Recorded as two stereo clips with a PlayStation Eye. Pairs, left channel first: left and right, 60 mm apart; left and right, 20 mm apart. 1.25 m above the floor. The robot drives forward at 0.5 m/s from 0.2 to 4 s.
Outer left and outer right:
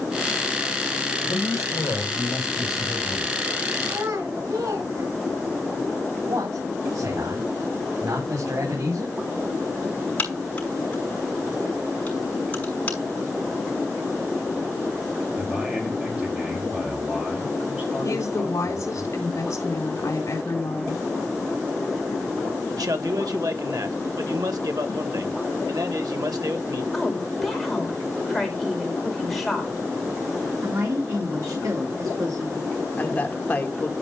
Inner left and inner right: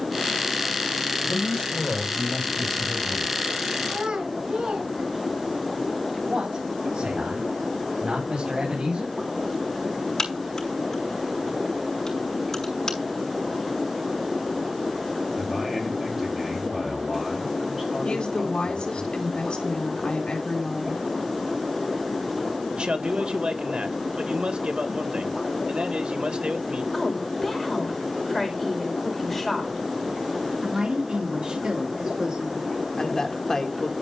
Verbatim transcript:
What? Say not. Not Mister Ebenezer? Have I anything to gain by a lie? He is the wisest and best man I have ever known. You shall do as you like in that, but you must give up one thing, and that is you must stay with me. Oh, Belle! Cried Enid, looking shocked. A mighty anguish filled his bosom. And that fight will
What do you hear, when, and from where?
1.2 s a man speaking: 75° left (ahead or behind), 4.5 m; by 3.5 s 65° left (ahead or behind), 5 m
3.8 s a child speaking: 85° right, 8 m
6.3 s a man speaking: 80° right, 4.5 m
10.2 s a crack: 25° left (ahead or behind), 6 m
15.4 s a man speaking: 20° right (ahead or behind), 3 m
18.0 s a woman speaking: 55° left (ahead or behind), 3.5 m
22.8 s a man speaking: 75° right (ahead or behind), 1.6 m
26.9 s a woman speaking: centre (ahead or behind), 4.5 m
30.6 s a woman speaking: 60° right (ahead or behind), 2.5 m
33.0 s a woman speaking: 25° left (ahead or behind), 1.8 m